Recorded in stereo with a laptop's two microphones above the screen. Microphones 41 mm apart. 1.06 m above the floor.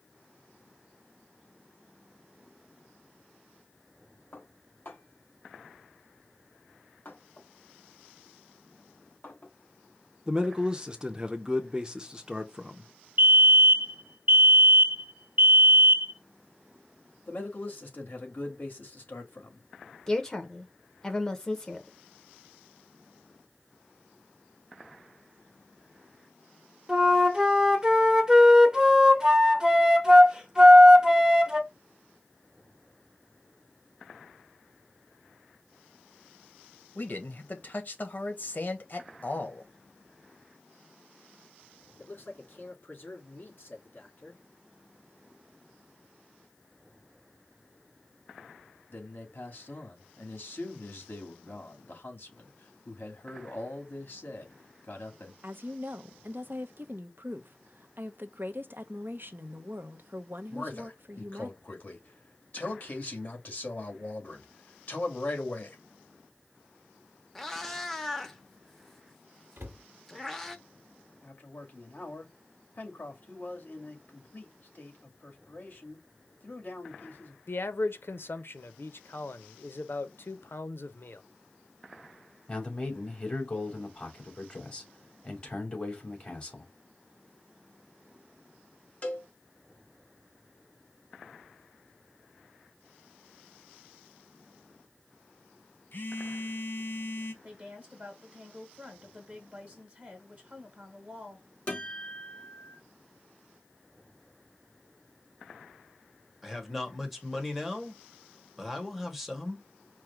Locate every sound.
4.3 s dishes clattering: 45° left (ahead or behind), 2.5 m
10.3 s a man speaking: 20° right (ahead or behind), 0.5 m
13.2 s a fire alarm: 40° right (ahead or behind), 1.3 m
17.3 s a man speaking: 45° left (ahead or behind), 1.9 m
20.1 s a woman speaking: 15° left (ahead or behind), 0.6 m
26.9 s a flute: 15° right (ahead or behind), 1.0 m
37.0 s a man speaking: 45° left (ahead or behind), 1.2 m
42.0 s a man speaking: 50° left (ahead or behind), 2.5 m
48.9 s a man speaking: 50° left (ahead or behind), 2 m
55.4 s a woman speaking: 55° right (ahead or behind), 0.6 m
60.5 s a man speaking: 40° left (ahead or behind), 2 m
67.3 s a cat meowing: 5° left (ahead or behind), 0.5 m
69.6 s a cupboard door: 70° right (ahead or behind), 1.3 m
71.2 s a man speaking: 40° left (ahead or behind), 2 m
77.5 s a man speaking: 65° left (ahead or behind), 0.6 m
82.5 s a man speaking: 25° left (ahead or behind), 2.5 m
89.0 s a cowbell: 40° left (ahead or behind), 3 m
95.9 s a phone buzzing: 55° left (ahead or behind), 0.9 m
97.4 s a woman speaking: 35° right (ahead or behind), 1.2 m
101.7 s a guitar: 30° left (ahead or behind), 2.5 m
106.4 s a man speaking: 5° right (ahead or behind), 1.3 m